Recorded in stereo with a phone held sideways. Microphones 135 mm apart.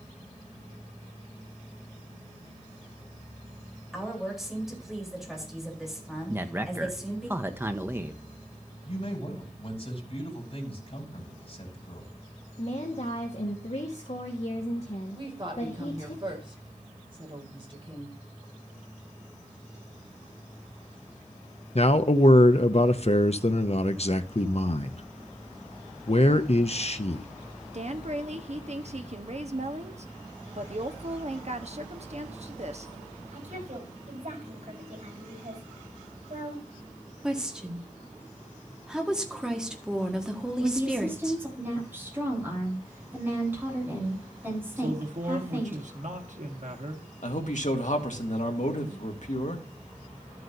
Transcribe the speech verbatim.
Our work seemed to please the trustees of this fund. Ned Rector, as they soon be thought it time to leave. You may wonder when such beautiful things come from me, said the girl. Man dies in three score years and ten. We thought you'd come here first, said old Mister King. Now a word about affairs that are not exactly mine. Where is she? Dan Braley, he thinks he can raise millions, but the old fool ain't got a circumstance to this. I can't feel exactly perfectly happy because, well... Question. How was Christ born of the Holy With Spirit? With the assistance of Nap's strong arm, the man tottered in, then sank, so the half faint. Which is not in matter. I hope you showed Hopperson that our motives were pure.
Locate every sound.
3.9 s a woman speaking: 5° right (ahead or behind), 3.5 m
6.3 s a man speaking: 15° right (ahead or behind), 0.8 m
8.8 s a man speaking: 45° left (ahead or behind), 4.5 m
12.6 s a woman speaking: 55° left (ahead or behind), 1.4 m
15.2 s a woman speaking: 40° right (ahead or behind), 4.5 m
21.8 s a man speaking: 50° left (ahead or behind), 0.6 m
27.7 s a woman speaking: 55° right (ahead or behind), 1.1 m
33.3 s a woman speaking: 60° right (ahead or behind), 4.5 m
37.2 s a woman speaking: 5° right (ahead or behind), 1.6 m
40.6 s a woman speaking: 15° right (ahead or behind), 8.5 m
44.8 s a man speaking: 60° right (ahead or behind), 1.8 m
47.2 s a man speaking: 65° left (ahead or behind), 1.7 m